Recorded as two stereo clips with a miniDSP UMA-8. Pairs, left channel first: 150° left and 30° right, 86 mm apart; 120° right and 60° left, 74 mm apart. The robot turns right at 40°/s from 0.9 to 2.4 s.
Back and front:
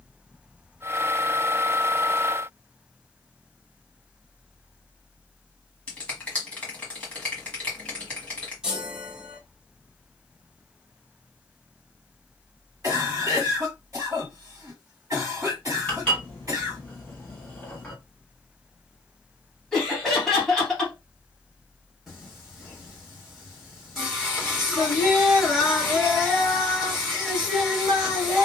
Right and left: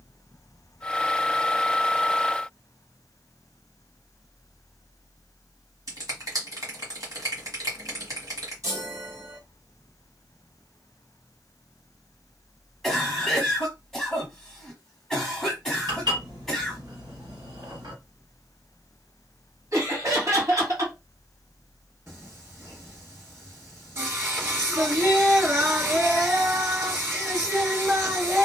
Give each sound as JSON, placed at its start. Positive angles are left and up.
{"t": 5.9, "sound": "a finger snap", "azimuth_deg": 80, "distance_m": 1.4}
{"t": 8.6, "sound": "a chime", "azimuth_deg": 45, "distance_m": 1.4}
{"t": 12.8, "sound": "a cough", "azimuth_deg": -35, "distance_m": 1.2}
{"t": 15.9, "sound": "dishes clattering", "azimuth_deg": 75, "distance_m": 2.5}
{"t": 19.7, "sound": "laughter", "azimuth_deg": 65, "distance_m": 1.7}
{"t": 22.1, "sound": "singing", "azimuth_deg": 60, "distance_m": 1.8}